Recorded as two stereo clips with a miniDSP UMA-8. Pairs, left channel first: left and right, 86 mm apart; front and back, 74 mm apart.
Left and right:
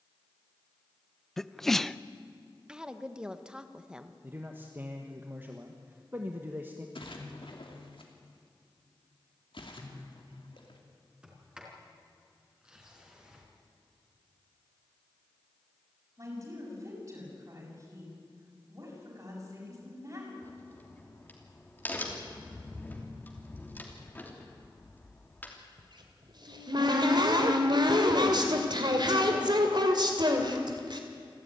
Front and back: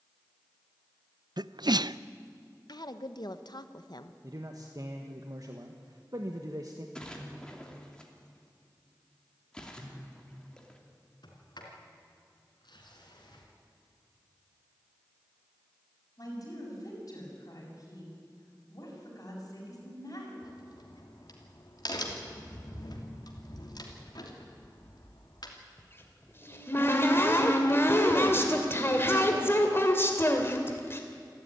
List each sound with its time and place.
1.4 s a sneeze: 175° left, 0.5 m
2.7 s a woman speaking: 10° right, 1.2 m
4.2 s a man speaking: 155° right, 1.4 m
7.0 s a splash: 80° left, 2.5 m
11.2 s a sliding door: 10° right, 4 m
16.2 s a woman speaking: 40° right, 7 m
20.4 s a crack: 20° left, 3 m
25.8 s a cupboard door: 60° right, 2.5 m